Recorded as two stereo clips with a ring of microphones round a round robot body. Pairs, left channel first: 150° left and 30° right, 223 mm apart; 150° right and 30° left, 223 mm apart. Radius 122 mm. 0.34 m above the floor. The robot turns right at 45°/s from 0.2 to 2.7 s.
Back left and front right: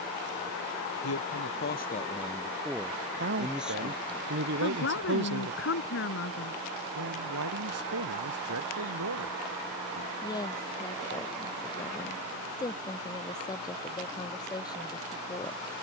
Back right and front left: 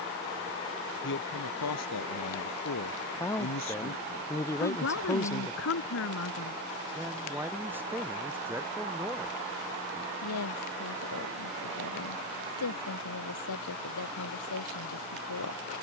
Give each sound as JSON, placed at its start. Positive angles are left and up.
{"t": 1.0, "sound": "a man speaking", "azimuth_deg": 170}
{"t": 3.2, "sound": "a man speaking", "azimuth_deg": -70}
{"t": 4.6, "sound": "a woman speaking", "azimuth_deg": -175}
{"t": 7.0, "sound": "a man speaking", "azimuth_deg": -50}
{"t": 10.2, "sound": "a woman speaking", "azimuth_deg": -135}